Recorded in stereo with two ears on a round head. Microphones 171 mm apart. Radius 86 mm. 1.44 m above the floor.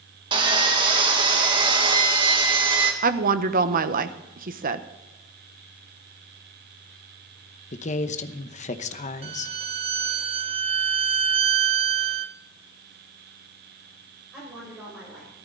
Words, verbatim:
I've wandered all my life, he said. He gazed at me with fixed eyes. I've wandered all my life.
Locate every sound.
0.3 s sawing: 25° right (ahead or behind), 2 m
3.0 s a woman speaking: 45° right (ahead or behind), 1.0 m
7.7 s a woman speaking: 40° left (ahead or behind), 1.0 m
9.2 s a violin: 30° right (ahead or behind), 0.6 m
14.3 s a woman speaking: 5° right (ahead or behind), 6.5 m